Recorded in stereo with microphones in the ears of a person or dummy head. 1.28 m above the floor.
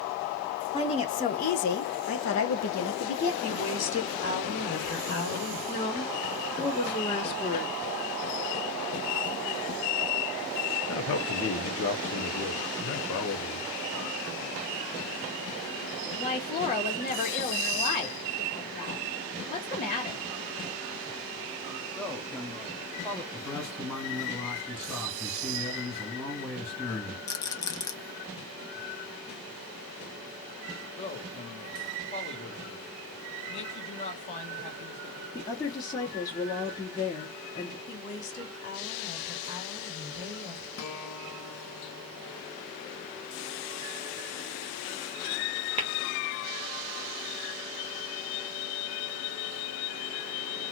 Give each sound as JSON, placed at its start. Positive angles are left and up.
{"t": 0.7, "sound": "a woman speaking", "side_deg": 25, "distance_m": 1.0}
{"t": 3.4, "sound": "a woman speaking", "side_deg": 45, "distance_m": 2.5}
{"t": 5.7, "sound": "a woman speaking", "side_deg": 30, "distance_m": 1.3}
{"t": 10.9, "sound": "a man speaking", "side_deg": 60, "distance_m": 0.9}
{"t": 16.2, "sound": "a woman speaking", "side_deg": 40, "distance_m": 1.2}
{"t": 21.9, "sound": "a man speaking", "side_deg": 5, "distance_m": 0.7}
{"t": 23.3, "sound": "a man speaking", "side_deg": 10, "distance_m": 2.5}
{"t": 27.3, "sound": "a rattle", "side_deg": 20, "distance_m": 0.5}
{"t": 31.0, "sound": "a man speaking", "side_deg": 35, "distance_m": 1.4}
{"t": 35.3, "sound": "a woman speaking", "side_deg": 20, "distance_m": 1.2}
{"t": 37.9, "sound": "a woman speaking", "side_deg": 50, "distance_m": 2.5}
{"t": 40.8, "sound": "a guitar", "side_deg": 75, "distance_m": 1.1}
{"t": 45.8, "sound": "tapping", "side_deg": -30, "distance_m": 0.7}